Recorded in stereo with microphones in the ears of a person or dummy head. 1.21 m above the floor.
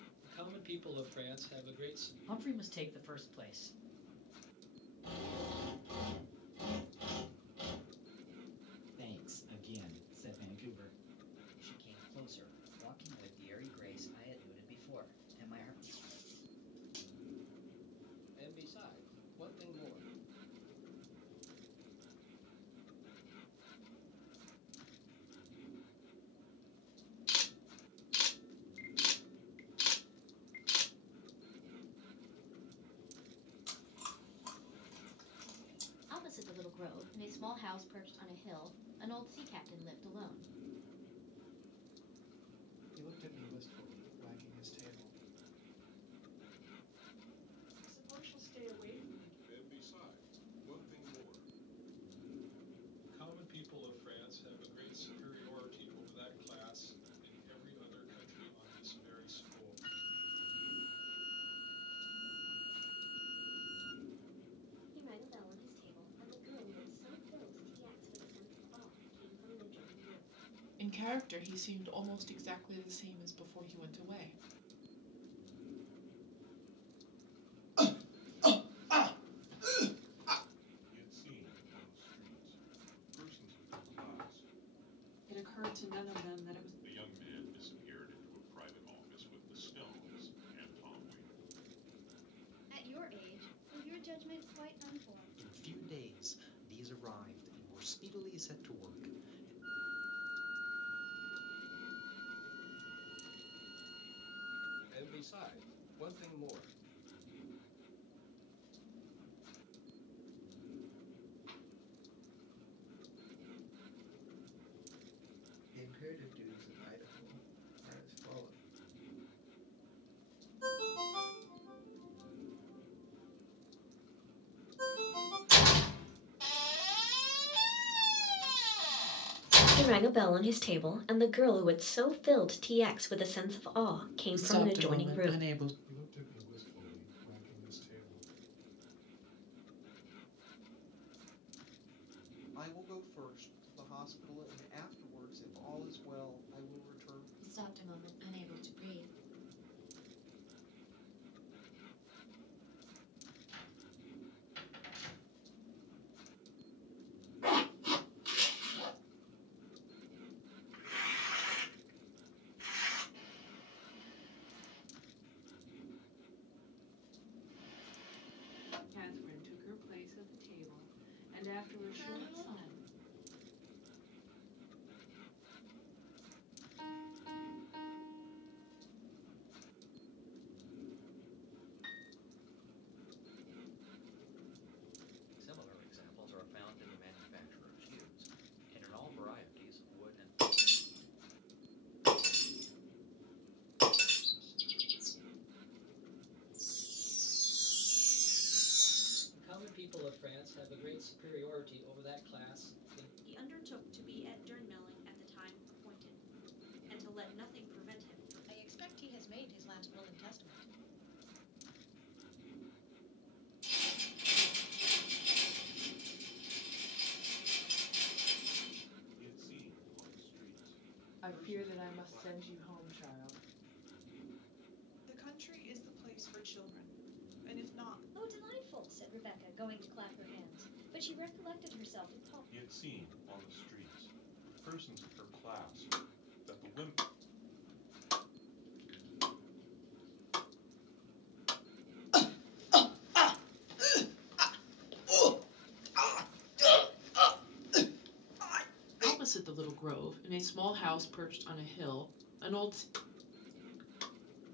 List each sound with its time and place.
0.2 s a man speaking: 45° right (ahead or behind), 0.7 m
2.3 s a man speaking: 5° right (ahead or behind), 0.9 m
5.0 s a drill: 60° right (ahead or behind), 1.5 m
9.0 s a man speaking: 80° right, 1.8 m
11.6 s a man speaking: 50° left (ahead or behind), 0.6 m
15.8 s tape being pulled: 25° right (ahead or behind), 0.9 m
18.4 s a man speaking: 35° left (ahead or behind), 0.6 m
27.3 s a camera shutter: 50° left (ahead or behind), 0.5 m
33.7 s chewing: 5° left (ahead or behind), 1.0 m
36.1 s a woman speaking: 5° right (ahead or behind), 0.9 m
43.0 s a man speaking: 30° right (ahead or behind), 1.4 m
47.8 s a woman speaking: 35° right (ahead or behind), 1.1 m
49.5 s a man speaking: 15° left (ahead or behind), 0.7 m
53.0 s a man speaking: 70° right (ahead or behind), 1.6 m
59.8 s a flute: 5° left (ahead or behind), 1.0 m
65.0 s a woman speaking: 25° right (ahead or behind), 0.5 m
70.8 s a woman speaking: 35° right (ahead or behind), 0.6 m
77.8 s a shout: 75° right (ahead or behind), 0.8 m
80.9 s a man speaking: 60° right (ahead or behind), 1.0 m
83.7 s knocking: 50° right (ahead or behind), 0.5 m
85.3 s a woman speaking: 80° right, 1.5 m
86.8 s a man speaking: 20° right (ahead or behind), 1.2 m
92.7 s a woman speaking: 40° right (ahead or behind), 0.6 m
95.4 s a man speaking: 5° right (ahead or behind), 0.5 m
99.6 s a flute: 70° right (ahead or behind), 1.6 m
104.9 s a man speaking: 80° left, 0.7 m
111.5 s tapping: 30° right (ahead or behind), 0.7 m
115.7 s a man speaking: 55° right (ahead or behind), 0.7 m
120.6 s a ringtone: 40° right (ahead or behind), 1.3 m
125.5 s a door slam: 85° right, 1.5 m
129.8 s a woman speaking: centre (ahead or behind), 0.6 m
134.3 s a woman speaking: 70° right (ahead or behind), 0.5 m
135.9 s a man speaking: 80° right, 1.6 m
142.6 s a woman speaking: 20° left (ahead or behind), 0.6 m
147.4 s a woman speaking: 70° right (ahead or behind), 1.5 m
153.5 s a cupboard door: 75° right (ahead or behind), 1.6 m
157.4 s a zipper: 55° right (ahead or behind), 1.4 m
160.7 s tearing paper: 15° right (ahead or behind), 0.7 m
163.1 s a drawer: 20° right (ahead or behind), 0.6 m
168.9 s a woman speaking: 80° right, 1.2 m
171.9 s a child speaking: 25° right (ahead or behind), 0.6 m
176.8 s a piano: 20° right (ahead or behind), 0.8 m
181.8 s a piano: 25° right (ahead or behind), 1.5 m
185.4 s a man speaking: 45° left (ahead or behind), 0.5 m
190.4 s breaking glass: 50° right (ahead or behind), 1.7 m
194.1 s a bird: 75° left (ahead or behind), 0.7 m
196.5 s a chime: 80° right, 1.9 m
199.3 s a man speaking: 25° right (ahead or behind), 0.8 m
203.2 s a woman speaking: centre (ahead or behind), 0.6 m
208.5 s a woman speaking: 30° left (ahead or behind), 0.6 m
213.6 s a rattle: 30° right (ahead or behind), 0.9 m
219.2 s a man speaking: 35° right (ahead or behind), 1.0 m
221.2 s a woman speaking: 10° right (ahead or behind), 1.0 m
225.1 s a woman speaking: 50° left (ahead or behind), 0.7 m
228.2 s a woman speaking: 25° right (ahead or behind), 0.6 m
232.5 s a man speaking: 20° left (ahead or behind), 0.6 m
235.9 s a pop: 5° left (ahead or behind), 1.0 m
242.1 s a shout: 60° left (ahead or behind), 0.6 m
249.0 s a woman speaking: 10° left (ahead or behind), 0.5 m
252.9 s a pop: 45° left (ahead or behind), 0.7 m